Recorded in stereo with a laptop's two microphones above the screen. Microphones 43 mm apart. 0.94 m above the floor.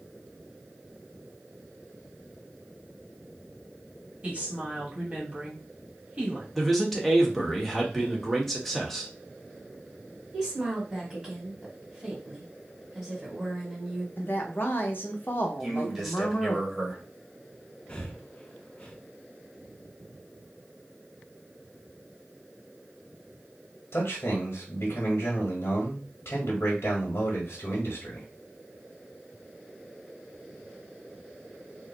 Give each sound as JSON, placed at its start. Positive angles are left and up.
{"t": 4.2, "sound": "a woman speaking", "side_deg": -35, "distance_m": 1.3}
{"t": 6.5, "sound": "a man speaking", "side_deg": 0, "distance_m": 1.1}
{"t": 10.3, "sound": "a woman speaking", "side_deg": -10, "distance_m": 1.6}
{"t": 14.2, "sound": "a woman speaking", "side_deg": 55, "distance_m": 0.7}
{"t": 15.6, "sound": "a man speaking", "side_deg": -5, "distance_m": 1.6}
{"t": 17.9, "sound": "breathing", "side_deg": 20, "distance_m": 0.5}
{"t": 23.9, "sound": "a man speaking", "side_deg": 75, "distance_m": 1.2}